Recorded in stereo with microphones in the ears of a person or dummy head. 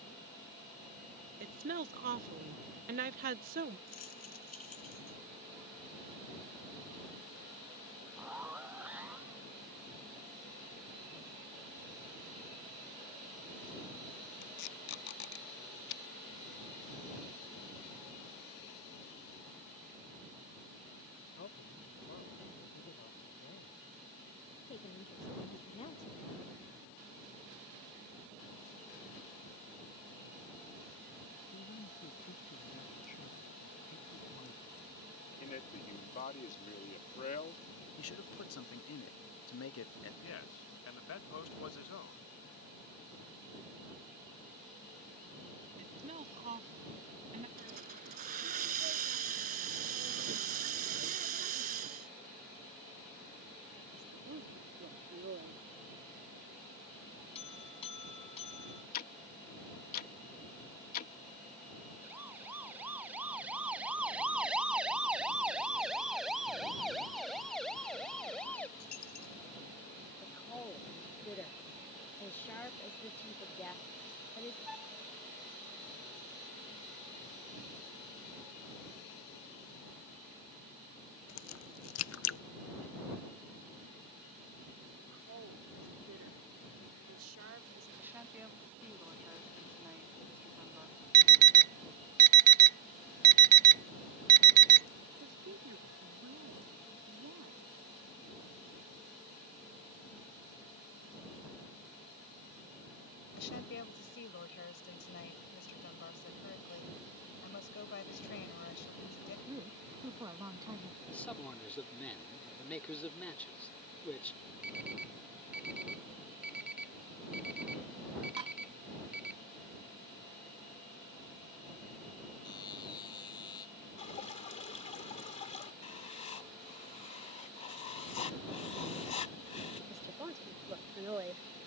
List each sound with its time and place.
1.4 s a woman speaking: 45° right (ahead or behind)
3.9 s keys jangling: 45° left (ahead or behind)
8.2 s a zipper: 10° right (ahead or behind)
14.4 s tape being pulled: 50° left (ahead or behind)
21.4 s a man speaking: 55° left (ahead or behind)
24.7 s a woman speaking: 35° left (ahead or behind)
31.5 s a man speaking: 50° left (ahead or behind)
35.4 s a man speaking: 45° left (ahead or behind)
38.0 s a man speaking: 65° left (ahead or behind)
40.2 s a man speaking: 75° left (ahead or behind)
45.8 s a woman speaking: 35° right (ahead or behind)
47.6 s a hiss: 45° right (ahead or behind)
53.9 s a woman speaking: 55° right (ahead or behind)
57.4 s a buzzer: 35° left (ahead or behind)
58.9 s ticking: 50° left (ahead or behind)
62.0 s a siren: 10° right (ahead or behind); by 68.7 s 10° left (ahead or behind)
68.8 s a dropped coin: 45° left (ahead or behind)
70.2 s a woman speaking: 10° left (ahead or behind)
74.7 s a flute: centre (ahead or behind)
81.3 s a crack: 75° left (ahead or behind)
85.0 s a woman speaking: 85° right
88.0 s a woman speaking: 10° right (ahead or behind)
91.1 s an alarm: 45° right (ahead or behind)
95.2 s a woman speaking: 80° right
103.4 s a woman speaking: 65° left (ahead or behind)
109.5 s a woman speaking: 20° right (ahead or behind)
111.1 s a man speaking: 10° left (ahead or behind)
114.6 s an alarm: 5° right (ahead or behind)
118.4 s dishes clattering: 25° right (ahead or behind)
122.5 s a buzzer: 25° left (ahead or behind)
124.0 s dripping: 35° left (ahead or behind)
125.8 s writing: 35° left (ahead or behind)
129.9 s a woman speaking: 15° right (ahead or behind)